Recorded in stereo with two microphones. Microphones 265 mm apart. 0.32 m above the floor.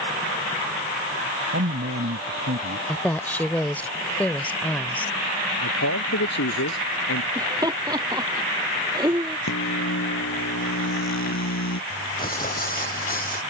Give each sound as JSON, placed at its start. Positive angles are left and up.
{"t": 1.5, "sound": "a man speaking", "side_deg": -60}
{"t": 2.9, "sound": "a woman speaking", "side_deg": 5}
{"t": 5.6, "sound": "a man speaking", "side_deg": 80}
{"t": 7.3, "sound": "laughter", "side_deg": -15}
{"t": 9.5, "sound": "a microwave", "side_deg": 80}
{"t": 11.9, "sound": "crumpling", "side_deg": 35}